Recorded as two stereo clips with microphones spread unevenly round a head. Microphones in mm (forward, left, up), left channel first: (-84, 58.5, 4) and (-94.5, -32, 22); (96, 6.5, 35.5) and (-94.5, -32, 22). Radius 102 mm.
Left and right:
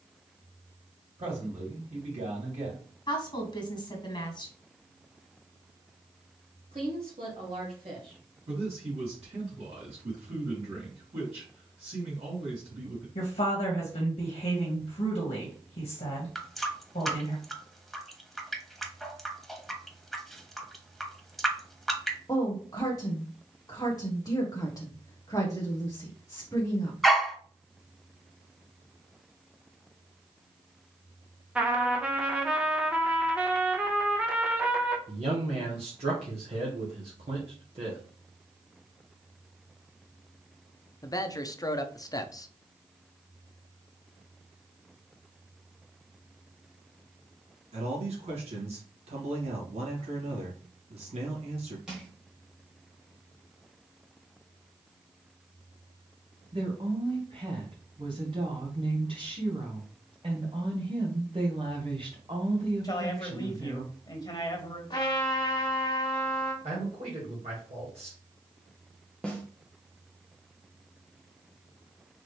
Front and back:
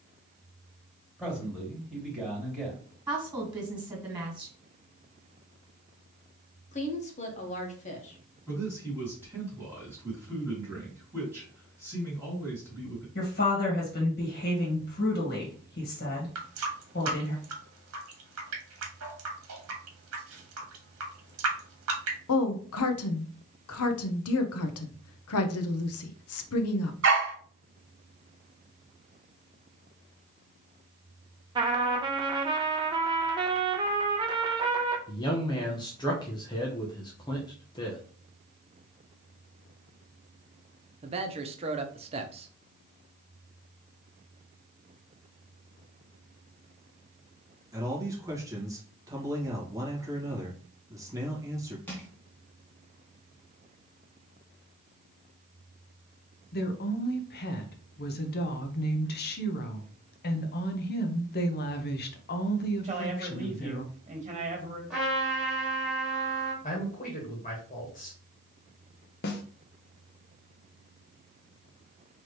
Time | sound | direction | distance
1.2 | a man speaking | 80° right | 3 m
3.1 | a woman speaking | 110° left | 1.6 m
6.7 | a woman speaking | 45° right | 1.3 m
8.5 | a man speaking | 90° right | 2.5 m
13.2 | a woman speaking | 50° left | 1.4 m
16.4 | a running tap | straight behind | 1.2 m
22.3 | a woman speaking | 15° left | 0.7 m
27.0 | a dog barking | 175° right | 1.5 m
31.6 | a trumpet | 125° right | 0.6 m
35.1 | a man speaking | 55° right | 0.9 m
41.0 | a man speaking | 130° left | 0.7 m
47.7 | a man speaking | 95° right | 1.9 m
51.9 | crushing | 50° right | 1.2 m
56.5 | a woman speaking | 30° right | 0.9 m
62.8 | a man speaking | 120° left | 1.2 m
64.9 | a trumpet | 100° left | 1.5 m
66.6 | a man speaking | 45° right | 1.7 m
69.2 | a snare drum | 10° right | 0.6 m